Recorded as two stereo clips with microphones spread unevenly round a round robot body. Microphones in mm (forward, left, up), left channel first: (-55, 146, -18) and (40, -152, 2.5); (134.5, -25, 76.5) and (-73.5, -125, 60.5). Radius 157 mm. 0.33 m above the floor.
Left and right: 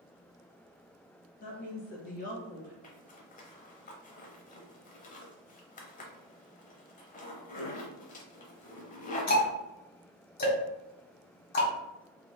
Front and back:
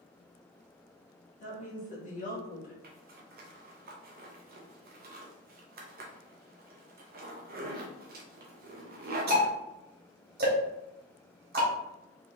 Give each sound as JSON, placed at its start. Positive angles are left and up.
{"t": 1.4, "sound": "a woman speaking", "azimuth_deg": 65, "distance_m": 1.3}
{"t": 2.8, "sound": "a zipper", "azimuth_deg": 165, "distance_m": 0.5}
{"t": 9.3, "sound": "ticking", "azimuth_deg": 165, "distance_m": 1.1}